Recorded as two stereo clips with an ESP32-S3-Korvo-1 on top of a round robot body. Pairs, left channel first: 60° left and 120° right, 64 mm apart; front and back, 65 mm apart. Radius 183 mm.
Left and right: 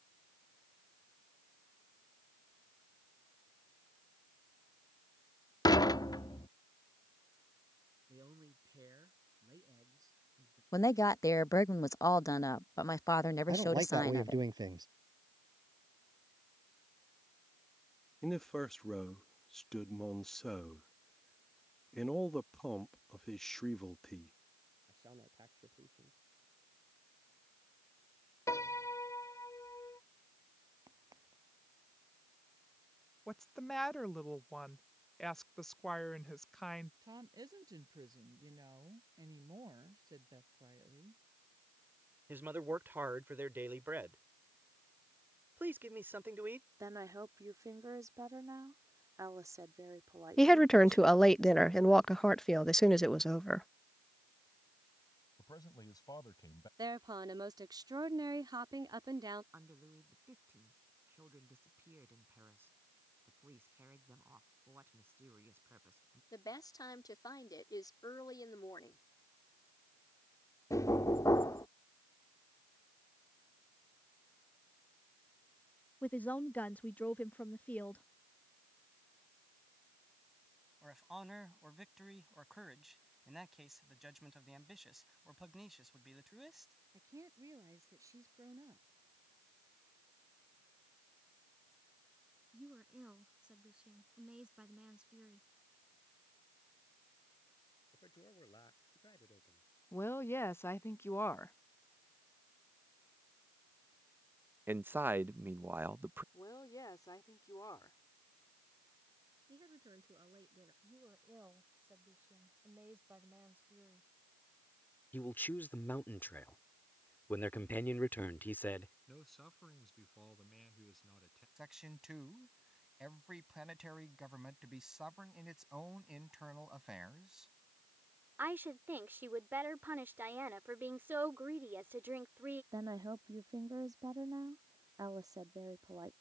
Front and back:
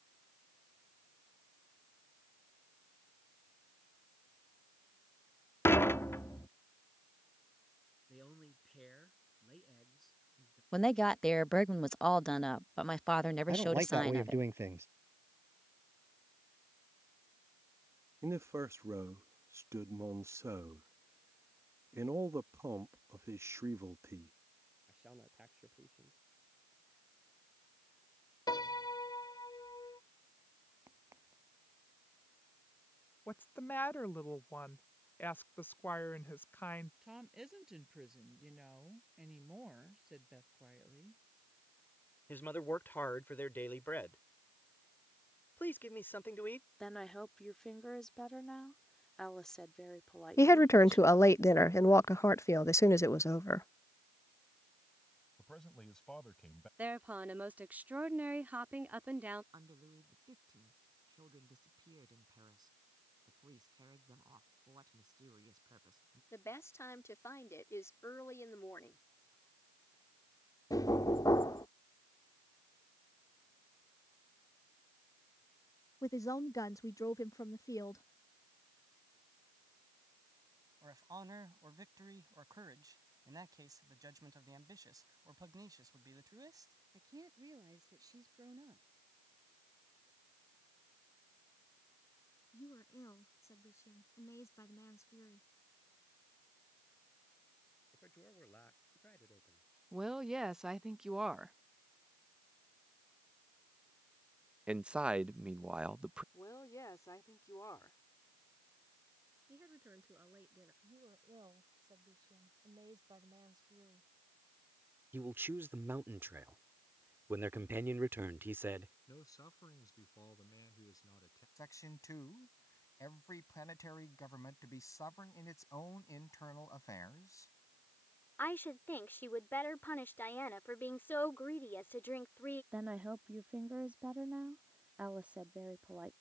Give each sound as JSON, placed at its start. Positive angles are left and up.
{"t": 5.7, "sound": "dishes clattering", "azimuth_deg": 50}
{"t": 8.1, "sound": "a man speaking", "azimuth_deg": -85}
{"t": 10.7, "sound": "a woman speaking", "azimuth_deg": 80}
{"t": 13.5, "sound": "a man speaking", "azimuth_deg": -130}
{"t": 18.2, "sound": "a man speaking", "azimuth_deg": 145}
{"t": 24.9, "sound": "a man speaking", "azimuth_deg": -100}
{"t": 28.5, "sound": "a piano", "azimuth_deg": 20}
{"t": 30.9, "sound": "a crack", "azimuth_deg": -135}
{"t": 33.3, "sound": "a woman speaking", "azimuth_deg": -20}
{"t": 37.0, "sound": "a woman speaking", "azimuth_deg": -95}
{"t": 42.3, "sound": "a man speaking", "azimuth_deg": -60}
{"t": 46.8, "sound": "a woman speaking", "azimuth_deg": -80}
{"t": 50.4, "sound": "a woman speaking", "azimuth_deg": -20}
{"t": 55.4, "sound": "a man speaking", "azimuth_deg": 80}
{"t": 56.8, "sound": "a woman speaking", "azimuth_deg": -115}
{"t": 59.5, "sound": "a woman speaking", "azimuth_deg": -175}
{"t": 66.3, "sound": "a woman speaking", "azimuth_deg": 45}
{"t": 70.7, "sound": "knocking", "azimuth_deg": 25}
{"t": 76.0, "sound": "a woman speaking", "azimuth_deg": 0}
{"t": 80.8, "sound": "a man speaking", "azimuth_deg": 155}
{"t": 86.9, "sound": "a woman speaking", "azimuth_deg": -155}
{"t": 92.5, "sound": "a woman speaking", "azimuth_deg": -40}
{"t": 97.9, "sound": "a man speaking", "azimuth_deg": 60}
{"t": 99.9, "sound": "a woman speaking", "azimuth_deg": 100}
{"t": 104.7, "sound": "a man speaking", "azimuth_deg": -120}
{"t": 106.3, "sound": "a woman speaking", "azimuth_deg": 35}
{"t": 109.5, "sound": "a woman speaking", "azimuth_deg": -125}
{"t": 110.8, "sound": "a woman speaking", "azimuth_deg": 180}
{"t": 115.1, "sound": "a man speaking", "azimuth_deg": 125}
{"t": 119.1, "sound": "a man speaking", "azimuth_deg": -25}
{"t": 121.6, "sound": "a man speaking", "azimuth_deg": -35}
{"t": 128.4, "sound": "a woman speaking", "azimuth_deg": -60}
{"t": 132.7, "sound": "a woman speaking", "azimuth_deg": -110}